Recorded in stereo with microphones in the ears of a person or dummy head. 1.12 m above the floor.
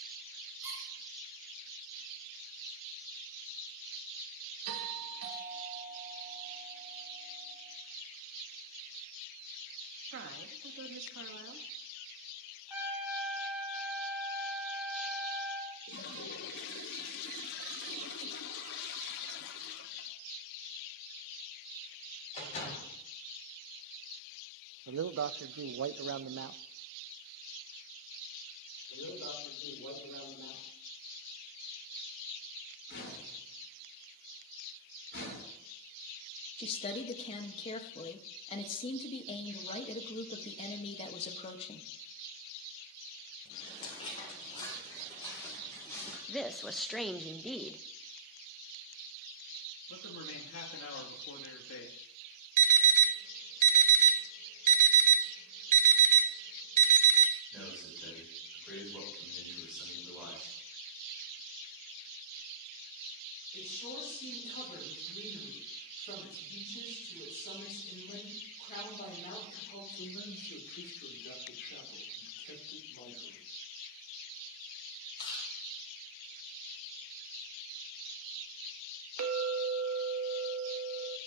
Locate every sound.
0.6 s a squeak: 5° right (ahead or behind), 6.5 m
4.7 s a doorbell: 75° right (ahead or behind), 2.5 m
10.1 s a woman speaking: 60° right (ahead or behind), 1.4 m
12.7 s a trumpet: 5° right (ahead or behind), 7 m
15.9 s a toilet flushing: 55° left (ahead or behind), 0.8 m
22.4 s a door slam: 40° left (ahead or behind), 5.5 m
24.9 s a man speaking: 65° right (ahead or behind), 0.5 m
28.9 s a man speaking: 85° left, 3 m
32.9 s knocking: 55° left (ahead or behind), 6 m
36.6 s a woman speaking: 30° left (ahead or behind), 1.3 m
43.5 s footsteps: 35° left (ahead or behind), 4.5 m; by 46.2 s 15° left (ahead or behind), 5 m
46.3 s a woman speaking: centre (ahead or behind), 0.6 m
49.9 s a man speaking: 75° left (ahead or behind), 2.5 m
52.6 s an alarm: 40° right (ahead or behind), 1.2 m
57.5 s a man speaking: centre (ahead or behind), 8 m
63.5 s a woman speaking: 35° left (ahead or behind), 8 m
69.9 s a man speaking: 55° left (ahead or behind), 2.5 m
75.2 s chewing: 30° left (ahead or behind), 3.5 m
79.2 s a clink: 70° right (ahead or behind), 0.9 m